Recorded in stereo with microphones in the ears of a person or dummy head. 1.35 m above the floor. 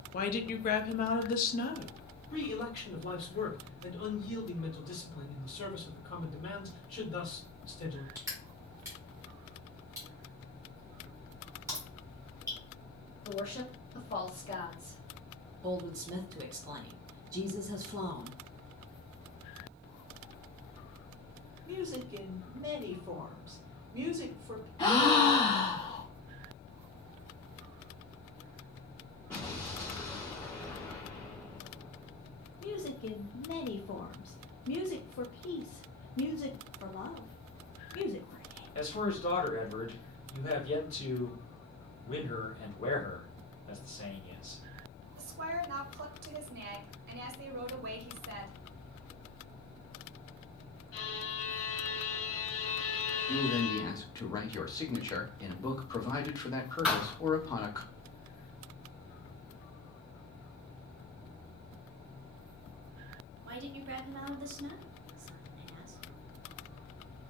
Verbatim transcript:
Why didn't you grab him out of the snow? Re-election of life's work and unyielding mental discipline in the service of the common demands should thus steadily... The worship of false gods. Baldwin Smith to explain. Jesus has flown. Music in many forms. Music for... Music in many forms. Music for peace. Music for love. Music for hate. As for his daughter, Edward, you have yet to win her and wear her, as the saying is. The squire now clucked to his nag, and as they rode away he said, You will then be asked to write your signature in a book provided for that purpose or upon a... Why didn't you grab him out of the snow? Simon asked.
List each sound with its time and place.
0.1 s a woman speaking: 45° left (ahead or behind), 0.6 m
2.3 s a man speaking: 40° left (ahead or behind), 1.2 m
8.2 s crushing: 15° right (ahead or behind), 1.0 m
13.2 s a woman speaking: 35° left (ahead or behind), 1.8 m
15.6 s a woman speaking: 20° right (ahead or behind), 1.4 m
21.7 s a woman speaking: 15° right (ahead or behind), 1.1 m
24.8 s a gasp: 25° left (ahead or behind), 1.0 m
29.3 s an explosion: 15° left (ahead or behind), 1.7 m
32.6 s a woman speaking: 60° left (ahead or behind), 0.6 m
38.8 s a man speaking: 40° left (ahead or behind), 1.4 m
45.2 s a woman speaking: 55° right (ahead or behind), 0.6 m
50.9 s a violin: 70° left (ahead or behind), 0.8 m
53.3 s a man speaking: 20° left (ahead or behind), 0.7 m
56.8 s a thud: centre (ahead or behind), 2 m
63.5 s a woman speaking: 60° right (ahead or behind), 0.7 m